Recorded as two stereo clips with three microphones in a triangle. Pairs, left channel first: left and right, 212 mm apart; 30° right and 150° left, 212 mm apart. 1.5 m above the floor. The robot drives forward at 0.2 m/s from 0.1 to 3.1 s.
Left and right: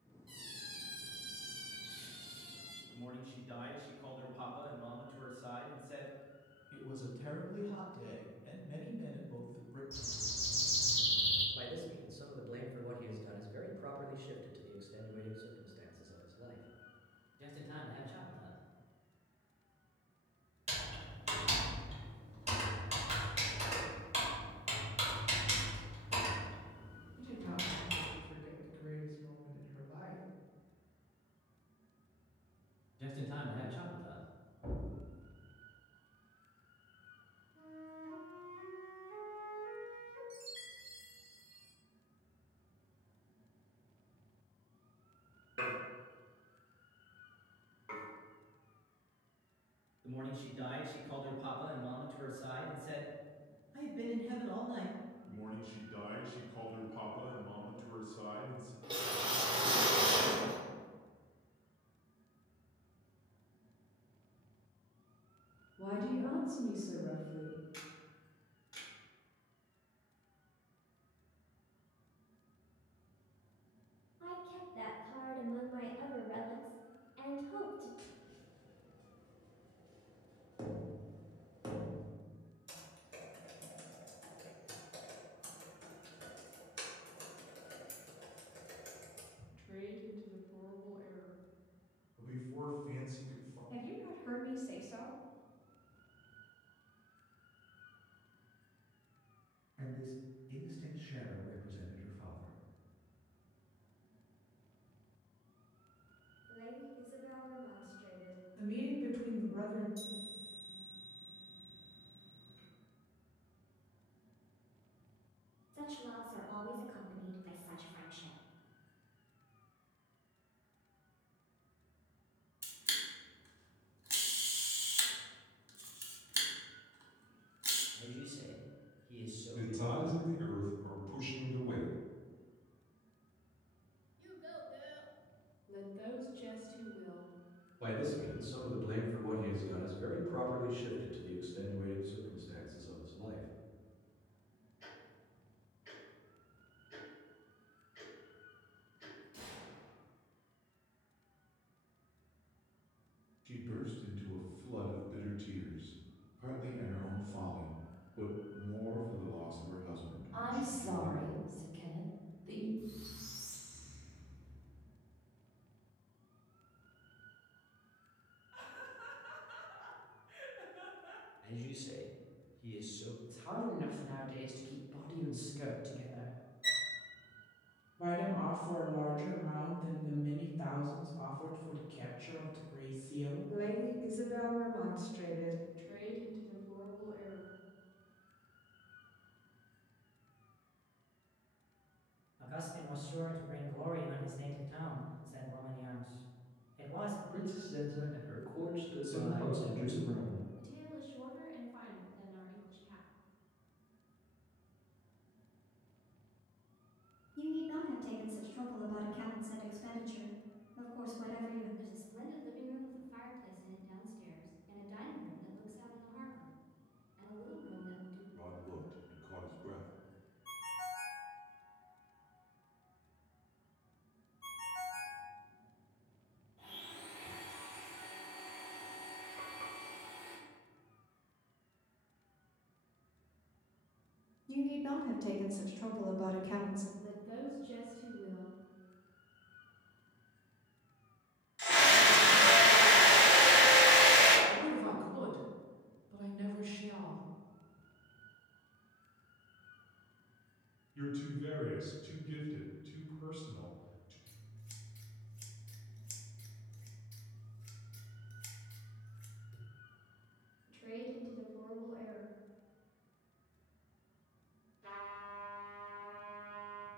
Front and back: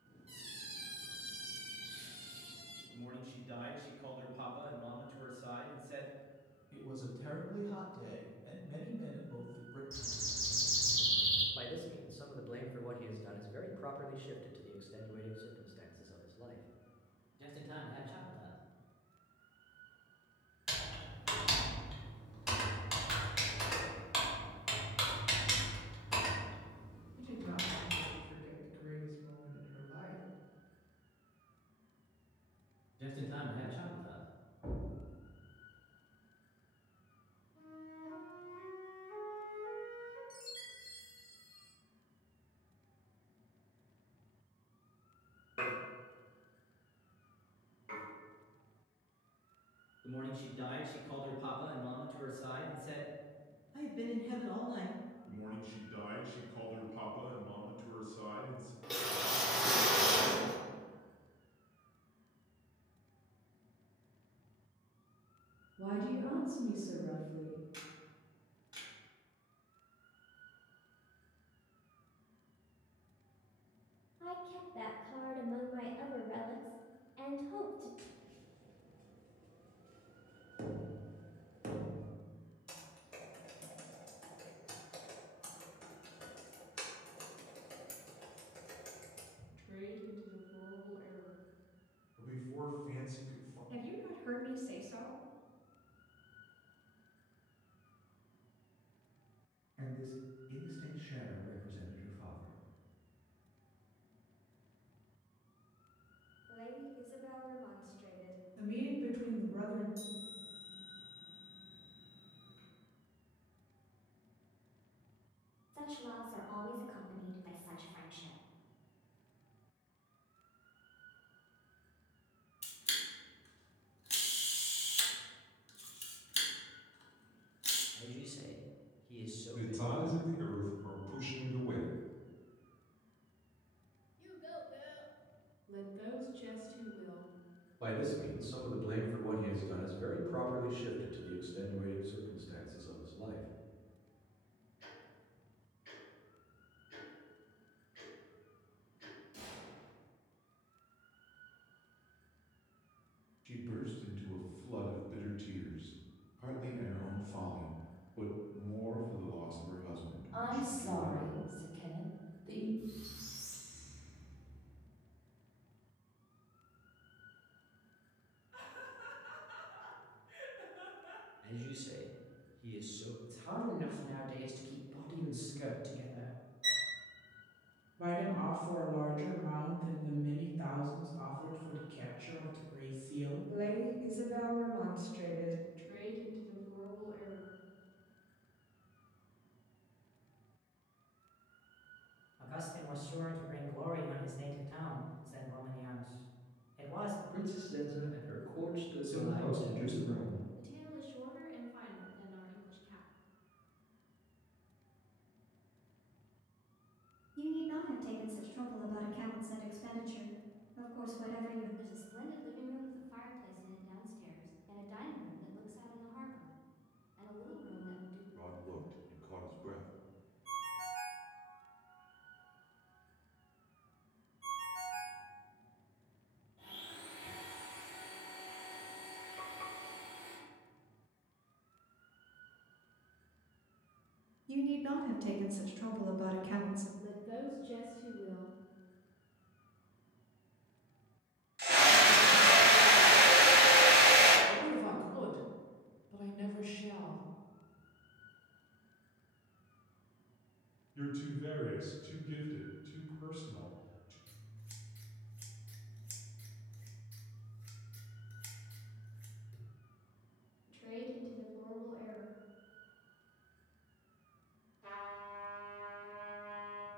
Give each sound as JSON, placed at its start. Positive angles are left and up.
{"t": 0.3, "sound": "a squeak", "azimuth_deg": -155, "distance_m": 0.9}
{"t": 2.9, "sound": "a man speaking", "azimuth_deg": -170, "distance_m": 0.9}
{"t": 6.7, "sound": "a woman speaking", "azimuth_deg": 40, "distance_m": 0.7}
{"t": 9.9, "sound": "a bird", "azimuth_deg": 145, "distance_m": 0.6}
{"t": 11.6, "sound": "a man speaking", "azimuth_deg": -115, "distance_m": 0.5}
{"t": 17.4, "sound": "a man speaking", "azimuth_deg": -145, "distance_m": 1.0}
{"t": 20.7, "sound": "typing on a keyboard", "azimuth_deg": -120, "distance_m": 0.8}
{"t": 27.2, "sound": "a woman speaking", "azimuth_deg": -155, "distance_m": 1.5}
{"t": 33.0, "sound": "a man speaking", "azimuth_deg": 180, "distance_m": 1.3}
{"t": 34.6, "sound": "a thud", "azimuth_deg": -140, "distance_m": 1.9}
{"t": 37.5, "sound": "a flute", "azimuth_deg": -80, "distance_m": 0.8}
{"t": 40.3, "sound": "a chime", "azimuth_deg": -100, "distance_m": 0.6}
{"t": 45.6, "sound": "dishes clattering", "azimuth_deg": -90, "distance_m": 1.4}
{"t": 47.9, "sound": "dishes clattering", "azimuth_deg": -160, "distance_m": 1.5}
{"t": 50.0, "sound": "a man speaking", "azimuth_deg": -100, "distance_m": 1.6}
{"t": 55.3, "sound": "a man speaking", "azimuth_deg": 150, "distance_m": 0.9}
{"t": 58.8, "sound": "a whoosh", "azimuth_deg": -120, "distance_m": 0.5}
{"t": 65.8, "sound": "a woman speaking", "azimuth_deg": 150, "distance_m": 0.6}
{"t": 67.7, "sound": "a camera shutter", "azimuth_deg": 125, "distance_m": 0.7}
{"t": 74.2, "sound": "a woman speaking", "azimuth_deg": -105, "distance_m": 1.5}
{"t": 78.0, "sound": "tapping", "azimuth_deg": -160, "distance_m": 0.6}
{"t": 82.7, "sound": "typing on a keyboard", "azimuth_deg": -115, "distance_m": 0.9}
{"t": 89.5, "sound": "a woman speaking", "azimuth_deg": -175, "distance_m": 0.7}
{"t": 92.2, "sound": "a man speaking", "azimuth_deg": -140, "distance_m": 1.4}
{"t": 93.7, "sound": "a woman speaking", "azimuth_deg": 165, "distance_m": 0.7}
{"t": 99.8, "sound": "a man speaking", "azimuth_deg": -150, "distance_m": 1.9}
{"t": 106.5, "sound": "a woman speaking", "azimuth_deg": -120, "distance_m": 0.6}
{"t": 108.6, "sound": "a woman speaking", "azimuth_deg": -150, "distance_m": 1.2}
{"t": 110.0, "sound": "a chime", "azimuth_deg": -130, "distance_m": 1.9}
{"t": 115.7, "sound": "a woman speaking", "azimuth_deg": -125, "distance_m": 1.3}
{"t": 122.6, "sound": "a camera shutter", "azimuth_deg": -20, "distance_m": 0.6}
{"t": 128.0, "sound": "a man speaking", "azimuth_deg": -115, "distance_m": 0.5}
{"t": 129.5, "sound": "a man speaking", "azimuth_deg": -130, "distance_m": 1.6}
{"t": 134.2, "sound": "a child speaking", "azimuth_deg": -80, "distance_m": 0.5}
{"t": 135.7, "sound": "a woman speaking", "azimuth_deg": 135, "distance_m": 0.6}
{"t": 137.8, "sound": "a man speaking", "azimuth_deg": -140, "distance_m": 1.5}
{"t": 144.8, "sound": "ticking", "azimuth_deg": -165, "distance_m": 1.3}
{"t": 149.3, "sound": "a gunshot", "azimuth_deg": -155, "distance_m": 1.5}
{"t": 153.4, "sound": "a man speaking", "azimuth_deg": -115, "distance_m": 1.4}
{"t": 160.3, "sound": "a woman speaking", "azimuth_deg": -145, "distance_m": 1.5}
{"t": 162.8, "sound": "a squeak", "azimuth_deg": 155, "distance_m": 1.5}
{"t": 168.5, "sound": "laughter", "azimuth_deg": -175, "distance_m": 1.3}
{"t": 171.4, "sound": "a man speaking", "azimuth_deg": 120, "distance_m": 0.5}
{"t": 173.2, "sound": "a woman speaking", "azimuth_deg": -175, "distance_m": 0.8}
{"t": 176.6, "sound": "a violin", "azimuth_deg": 135, "distance_m": 0.7}
{"t": 178.0, "sound": "a woman speaking", "azimuth_deg": 145, "distance_m": 0.6}
{"t": 183.5, "sound": "a woman speaking", "azimuth_deg": 110, "distance_m": 0.7}
{"t": 185.7, "sound": "a woman speaking", "azimuth_deg": -160, "distance_m": 1.0}
{"t": 192.4, "sound": "a man speaking", "azimuth_deg": -120, "distance_m": 1.8}
{"t": 197.3, "sound": "a man speaking", "azimuth_deg": -170, "distance_m": 0.6}
{"t": 199.0, "sound": "a man speaking", "azimuth_deg": 165, "distance_m": 0.7}
{"t": 200.6, "sound": "a woman speaking", "azimuth_deg": -160, "distance_m": 1.0}
{"t": 207.4, "sound": "a woman speaking", "azimuth_deg": 130, "distance_m": 1.0}
{"t": 211.8, "sound": "a woman speaking", "azimuth_deg": -130, "distance_m": 0.8}
{"t": 218.3, "sound": "a man speaking", "azimuth_deg": -115, "distance_m": 1.8}
{"t": 220.4, "sound": "a ringtone", "azimuth_deg": 140, "distance_m": 0.5}
{"t": 226.6, "sound": "a blender", "azimuth_deg": -145, "distance_m": 1.8}
{"t": 229.4, "sound": "frying", "azimuth_deg": -70, "distance_m": 0.6}
{"t": 234.5, "sound": "a woman speaking", "azimuth_deg": 160, "distance_m": 0.5}
{"t": 237.0, "sound": "a woman speaking", "azimuth_deg": -115, "distance_m": 1.6}
{"t": 241.6, "sound": "a scream", "azimuth_deg": 115, "distance_m": 0.8}
{"t": 244.5, "sound": "a woman speaking", "azimuth_deg": -85, "distance_m": 0.5}
{"t": 250.9, "sound": "a man speaking", "azimuth_deg": -110, "distance_m": 1.5}
{"t": 254.3, "sound": "scissors", "azimuth_deg": 75, "distance_m": 0.5}
{"t": 260.7, "sound": "a woman speaking", "azimuth_deg": -145, "distance_m": 1.9}
{"t": 264.8, "sound": "a trumpet", "azimuth_deg": -115, "distance_m": 1.6}